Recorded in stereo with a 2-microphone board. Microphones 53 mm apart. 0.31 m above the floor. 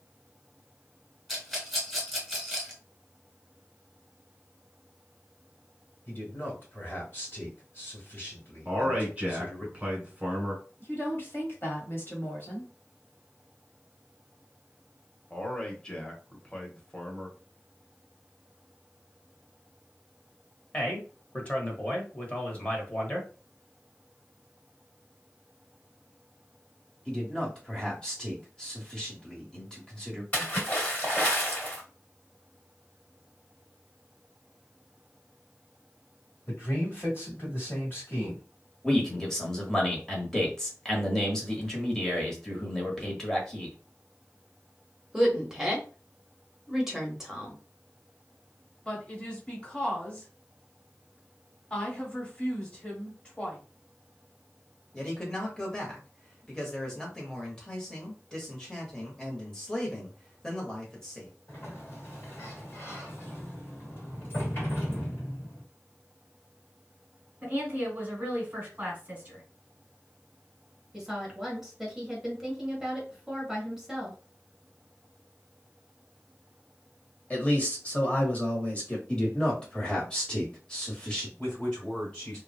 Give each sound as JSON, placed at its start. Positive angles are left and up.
{"t": 1.3, "sound": "a rattle", "side_deg": 0, "distance_m": 1.5}
{"t": 6.1, "sound": "a man speaking", "side_deg": 45, "distance_m": 1.9}
{"t": 8.7, "sound": "a man speaking", "side_deg": -25, "distance_m": 1.6}
{"t": 10.8, "sound": "a woman speaking", "side_deg": 45, "distance_m": 1.4}
{"t": 15.3, "sound": "a man speaking", "side_deg": 15, "distance_m": 0.8}
{"t": 20.7, "sound": "a man speaking", "side_deg": 25, "distance_m": 0.9}
{"t": 27.1, "sound": "a man speaking", "side_deg": 15, "distance_m": 1.5}
{"t": 30.3, "sound": "a splash", "side_deg": 30, "distance_m": 1.8}
{"t": 36.5, "sound": "a man speaking", "side_deg": 40, "distance_m": 1.8}
{"t": 38.8, "sound": "a man speaking", "side_deg": 10, "distance_m": 1.0}
{"t": 45.1, "sound": "a woman speaking", "side_deg": -10, "distance_m": 0.9}
{"t": 48.9, "sound": "a woman speaking", "side_deg": 20, "distance_m": 1.4}
{"t": 54.9, "sound": "a man speaking", "side_deg": 15, "distance_m": 1.0}
{"t": 61.5, "sound": "a sliding door", "side_deg": 40, "distance_m": 1.6}
{"t": 67.4, "sound": "a woman speaking", "side_deg": -25, "distance_m": 1.4}
{"t": 70.9, "sound": "a woman speaking", "side_deg": -5, "distance_m": 1.3}
{"t": 77.3, "sound": "a man speaking", "side_deg": 25, "distance_m": 1.0}
{"t": 79.1, "sound": "a man speaking", "side_deg": 15, "distance_m": 1.3}
{"t": 81.4, "sound": "a man speaking", "side_deg": 15, "distance_m": 1.8}